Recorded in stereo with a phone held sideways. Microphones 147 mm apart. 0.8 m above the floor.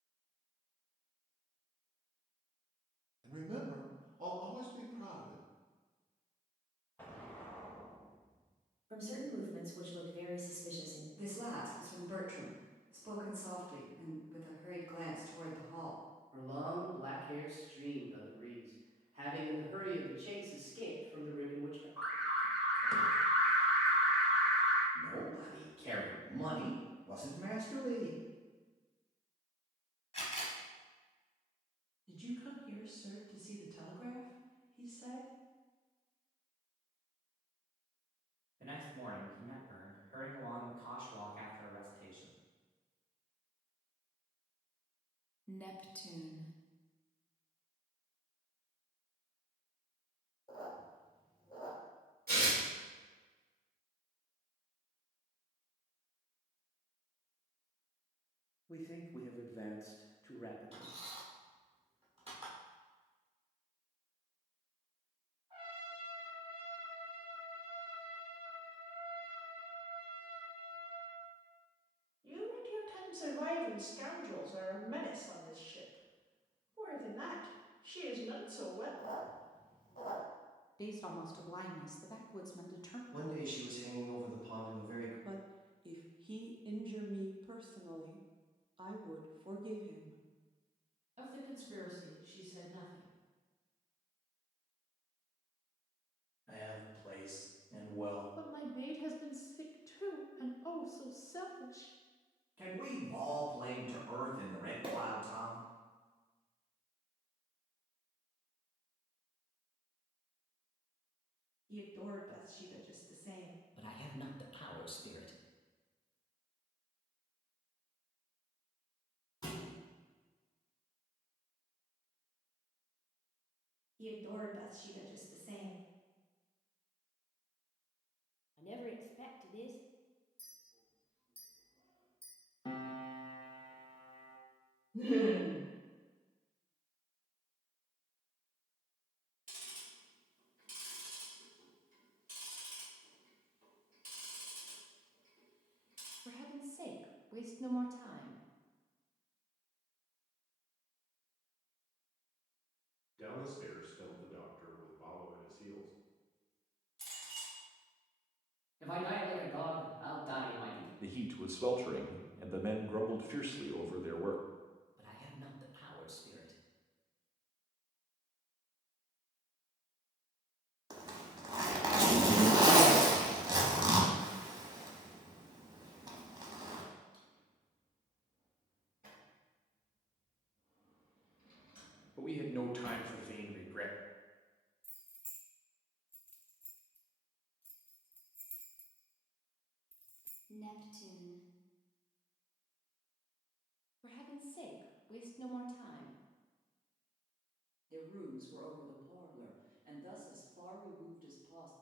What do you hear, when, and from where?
3.2 s a man speaking: 30° right (ahead or behind), 0.7 m; by 5.4 s 75° right (ahead or behind), 1.7 m
7.0 s an explosion: 10° left (ahead or behind), 0.7 m
8.9 s a woman speaking: 45° right (ahead or behind), 1.6 m
11.2 s a woman speaking: 15° right (ahead or behind), 1.7 m
16.3 s a man speaking: 45° right (ahead or behind), 1.3 m
22.0 s an alarm: centre (ahead or behind), 0.8 m
24.9 s a man speaking: 20° right (ahead or behind), 1.2 m
30.1 s a camera shutter: 40° left (ahead or behind), 0.8 m
32.1 s a woman speaking: centre (ahead or behind), 1.6 m
38.6 s a man speaking: 65° right (ahead or behind), 1.8 m
45.5 s a woman speaking: 10° left (ahead or behind), 0.5 m
50.5 s a squeak: 30° left (ahead or behind), 1.2 m
52.3 s tearing paper: 80° right, 1.8 m
58.7 s a man speaking: 20° left (ahead or behind), 0.7 m
60.7 s a squeak: 40° right (ahead or behind), 1.2 m
65.5 s a trumpet: 35° right (ahead or behind), 1.1 m
72.2 s a woman speaking: 30° right (ahead or behind), 1.4 m
79.0 s a squeak: 55° left (ahead or behind), 1.1 m
80.8 s a woman speaking: 25° left (ahead or behind), 0.5 m
83.1 s a man speaking: 65° right (ahead or behind), 1.8 m
85.2 s a woman speaking: 35° right (ahead or behind), 0.6 m
91.2 s a woman speaking: 45° right (ahead or behind), 1.7 m
96.5 s a man speaking: 10° left (ahead or behind), 1.8 m
98.4 s a woman speaking: 20° left (ahead or behind), 0.6 m
102.6 s a man speaking: 15° right (ahead or behind), 1.3 m
104.8 s a pop: 35° right (ahead or behind), 0.9 m
111.7 s a woman speaking: 65° right (ahead or behind), 1.9 m
113.8 s a man speaking: 35° left (ahead or behind), 0.6 m
119.4 s a thud: 30° left (ahead or behind), 1.3 m
124.0 s a woman speaking: 55° right (ahead or behind), 1.2 m
128.6 s a woman speaking: 50° left (ahead or behind), 0.6 m
130.4 s a clink: 45° right (ahead or behind), 1.2 m
132.7 s a piano: 30° left (ahead or behind), 0.6 m
134.9 s laughter: 15° right (ahead or behind), 1.1 m
139.5 s ticking: 65° right (ahead or behind), 1.7 m
146.2 s a woman speaking: 20° right (ahead or behind), 0.6 m
153.2 s a man speaking: 5° left (ahead or behind), 1.3 m
157.0 s a clink: 5° left (ahead or behind), 1.5 m
158.8 s a man speaking: 10° left (ahead or behind), 2.0 m
161.0 s a man speaking: 15° right (ahead or behind), 0.6 m
165.0 s a man speaking: 20° right (ahead or behind), 0.8 m
170.9 s a zipper: 30° right (ahead or behind), 0.7 m
177.1 s a drawer: 70° right (ahead or behind), 1.2 m
182.2 s a man speaking: 10° left (ahead or behind), 0.7 m
184.8 s keys jangling: 15° left (ahead or behind), 0.6 m
190.5 s a woman speaking: 35° left (ahead or behind), 0.6 m
194.0 s a woman speaking: 35° left (ahead or behind), 0.6 m
197.9 s a woman speaking: 70° right (ahead or behind), 1.3 m